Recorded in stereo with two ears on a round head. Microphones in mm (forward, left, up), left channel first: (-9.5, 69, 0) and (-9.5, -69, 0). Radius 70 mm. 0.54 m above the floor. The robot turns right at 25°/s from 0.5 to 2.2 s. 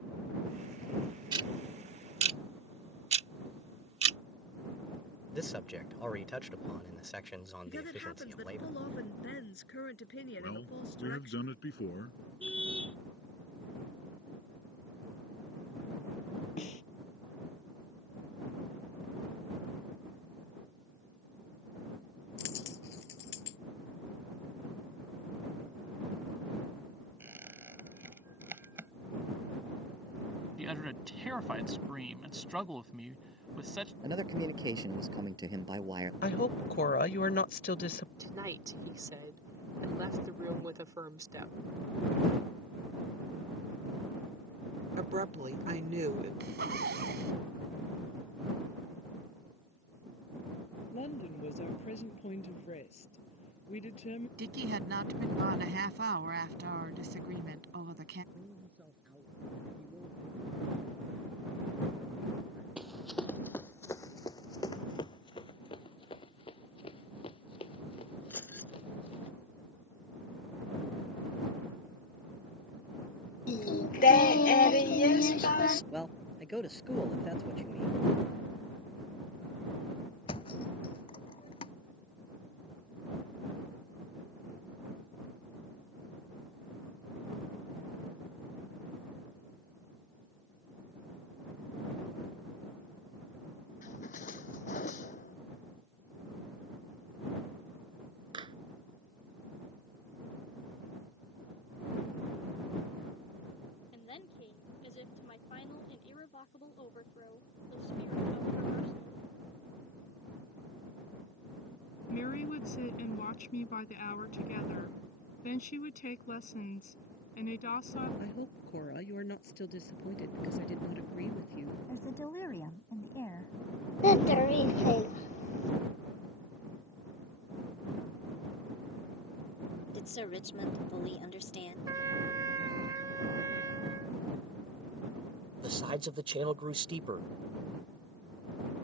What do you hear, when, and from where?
1.3 s ticking: 30° right (ahead or behind); by 4.2 s 40° right (ahead or behind)
5.3 s a man speaking: 5° left (ahead or behind)
7.7 s a woman speaking: 85° left
10.4 s a man speaking: 80° left
12.4 s a car horn: 10° left (ahead or behind)
16.6 s a snare drum: 45° left (ahead or behind)
22.4 s a dropped coin: 80° left
27.2 s a squeak: 15° right (ahead or behind)
30.6 s a man speaking: 5° right (ahead or behind)
34.0 s a man speaking: 25° right (ahead or behind)
36.2 s a woman speaking: 60° left (ahead or behind)
38.2 s a woman speaking: 25° right (ahead or behind)
45.0 s a woman speaking: 45° right (ahead or behind)
46.4 s a zipper: 80° right
50.9 s a woman speaking: 45° left (ahead or behind)
54.4 s a woman speaking: 80° right
58.3 s a man speaking: 5° right (ahead or behind)
62.8 s running footsteps: 5° right (ahead or behind); by 69.3 s 40° left (ahead or behind)
68.3 s keys jangling: 10° left (ahead or behind)
73.5 s singing: 55° left (ahead or behind)
75.9 s a man speaking: centre (ahead or behind)
80.3 s a thud: 35° left (ahead or behind)
93.8 s a splash: 55° left (ahead or behind)
98.3 s a clap: 30° right (ahead or behind)
103.9 s a woman speaking: 40° left (ahead or behind)
112.1 s a woman speaking: 55° left (ahead or behind)
118.2 s a woman speaking: 75° left (ahead or behind)
121.9 s a woman speaking: 15° left (ahead or behind)
124.0 s a child speaking: 50° left (ahead or behind)
129.9 s a woman speaking: 40° left (ahead or behind)
131.9 s a trumpet: 25° right (ahead or behind)
135.6 s a man speaking: 35° right (ahead or behind)